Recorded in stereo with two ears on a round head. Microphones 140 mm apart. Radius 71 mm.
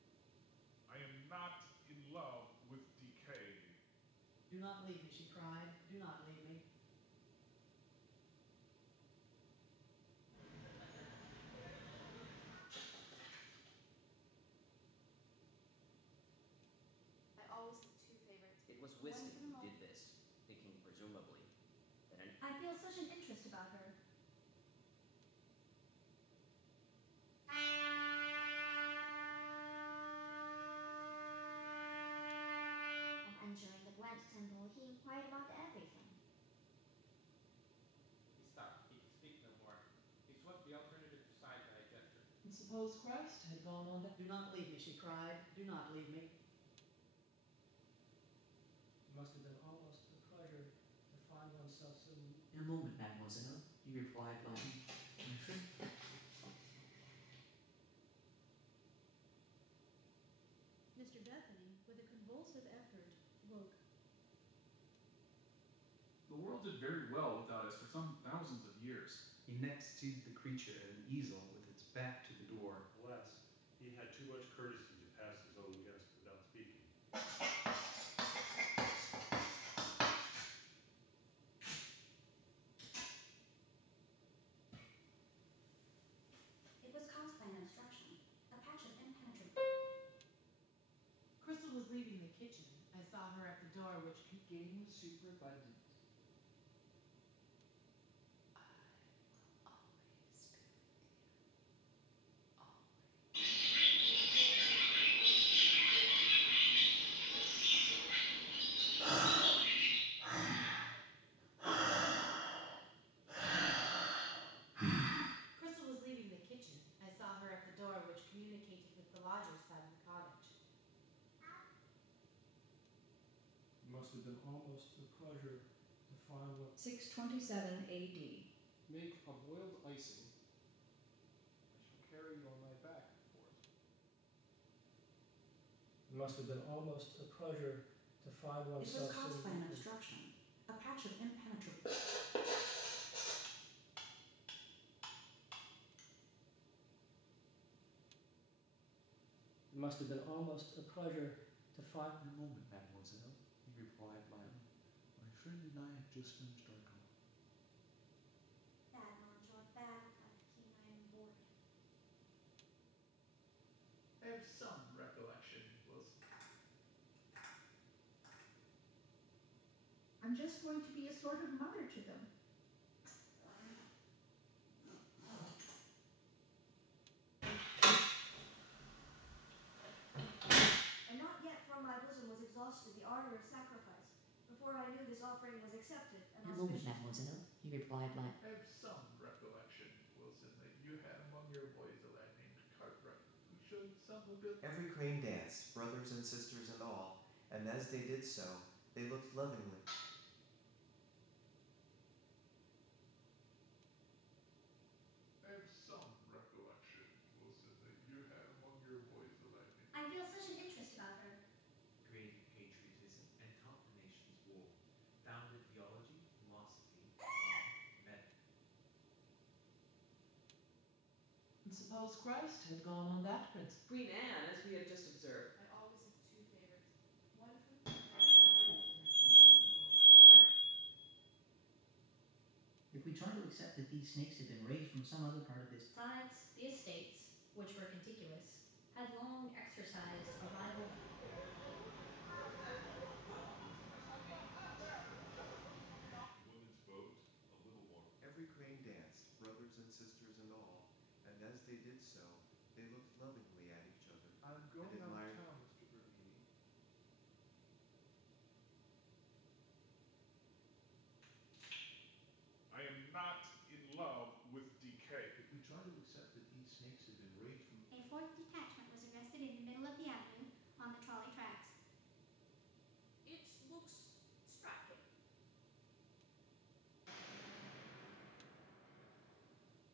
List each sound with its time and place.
0.9 s a man speaking: 10° right (ahead or behind), 0.8 m
4.5 s a man speaking: 80° left, 2 m
10.3 s laughter: 45° left (ahead or behind), 2 m
12.7 s an explosion: 50° left (ahead or behind), 1.9 m
17.4 s a woman speaking: 20° left (ahead or behind), 0.7 m
18.7 s a man speaking: 25° left (ahead or behind), 0.5 m
22.4 s a woman speaking: 75° left (ahead or behind), 1.7 m
27.5 s a trumpet: 65° right (ahead or behind), 1.2 m
33.2 s a woman speaking: 55° left (ahead or behind), 2 m
38.4 s a man speaking: 45° left (ahead or behind), 0.8 m
42.4 s a woman speaking: 45° left (ahead or behind), 1.8 m
44.2 s a man speaking: 30° right (ahead or behind), 0.6 m
49.1 s a man speaking: 70° left (ahead or behind), 1.5 m
52.5 s a woman speaking: 65° left (ahead or behind), 1.4 m
54.5 s running footsteps: 5° left (ahead or behind), 1.5 m; by 57.4 s 25° right (ahead or behind), 1.5 m
61.0 s a woman speaking: 55° right (ahead or behind), 0.6 m
66.3 s a man speaking: 75° left (ahead or behind), 1.9 m
69.5 s a man speaking: 70° right (ahead or behind), 0.9 m
72.9 s a man speaking: 50° left (ahead or behind), 1.2 m
77.1 s writing: centre (ahead or behind), 1.3 m
80.2 s tearing paper: 75° left (ahead or behind), 2 m
84.7 s footsteps: 15° left (ahead or behind), 1.4 m; by 86.7 s 45° left (ahead or behind), 1.9 m
86.8 s a woman speaking: 50° left (ahead or behind), 1.9 m
89.6 s a piano: 65° left (ahead or behind), 1.9 m
91.4 s a woman speaking: 70° left (ahead or behind), 1.9 m
94.5 s a woman speaking: 40° left (ahead or behind), 0.5 m
98.5 s whispering: 15° right (ahead or behind), 0.9 m
103.3 s a bird: 70° left (ahead or behind), 2 m
109.0 s a gasp: 10° right (ahead or behind), 0.7 m
115.6 s a woman speaking: 55° right (ahead or behind), 0.7 m
121.4 s a child speaking: 70° right (ahead or behind), 0.7 m
123.8 s a man speaking: 15° left (ahead or behind), 1.1 m
126.8 s a woman speaking: 25° right (ahead or behind), 0.6 m
128.9 s a man speaking: 30° left (ahead or behind), 0.6 m
131.7 s a man speaking: 20° left (ahead or behind), 0.7 m
136.1 s a man speaking: 15° left (ahead or behind), 1.0 m
138.8 s a woman speaking: 40° right (ahead or behind), 0.7 m
141.8 s writing: 30° left (ahead or behind), 0.7 m
143.4 s cutlery clinking: 10° left (ahead or behind), 0.5 m
146.0 s a finger snap: 75° left (ahead or behind), 0.9 m
149.7 s a man speaking: 30° left (ahead or behind), 0.7 m
152.2 s a woman speaking: 20° left (ahead or behind), 0.5 m
158.9 s a woman speaking: 55° left (ahead or behind), 1.6 m
164.2 s a man speaking: 50° left (ahead or behind), 1.6 m
166.2 s tapping: 75° left (ahead or behind), 1.6 m
170.2 s a woman speaking: 65° left (ahead or behind), 2 m
173.0 s a zipper: 70° left (ahead or behind), 1.6 m
177.4 s a door slam: 55° right (ahead or behind), 1.1 m
181.1 s a woman speaking: 70° left (ahead or behind), 2 m
186.4 s a woman speaking: 30° right (ahead or behind), 0.5 m
188.4 s a man speaking: 85° left, 0.9 m
194.6 s a man speaking: 20° right (ahead or behind), 0.8 m
199.9 s dishes clattering: 75° left (ahead or behind), 1.5 m
205.4 s a man speaking: 65° left (ahead or behind), 1.5 m
209.9 s a woman speaking: 80° left, 2 m
212.0 s a man speaking: 75° left (ahead or behind), 2.0 m
217.2 s a baby crying: 5° right (ahead or behind), 1.2 m
221.7 s a woman speaking: 80° left, 0.8 m
223.9 s a woman speaking: 70° left (ahead or behind), 1.3 m
225.6 s a woman speaking: 25° left (ahead or behind), 1.3 m
227.9 s a fire alarm: 25° left (ahead or behind), 1.1 m
232.9 s a man speaking: 10° right (ahead or behind), 1.3 m
235.9 s a woman speaking: 55° left (ahead or behind), 2.0 m
239.9 s laughter: 50° left (ahead or behind), 1.9 m
246.3 s a man speaking: 45° left (ahead or behind), 1.3 m
248.2 s a man speaking: 70° left (ahead or behind), 0.7 m
254.4 s a man speaking: 65° left (ahead or behind), 1.0 m
261.2 s a pop: 75° left (ahead or behind), 1.7 m
262.7 s a man speaking: 55° left (ahead or behind), 0.8 m
265.4 s a man speaking: 70° left (ahead or behind), 1.0 m
267.9 s a woman speaking: 80° right, 0.8 m
273.2 s a woman speaking: 55° left (ahead or behind), 0.7 m
277.1 s an explosion: 70° left (ahead or behind), 1.1 m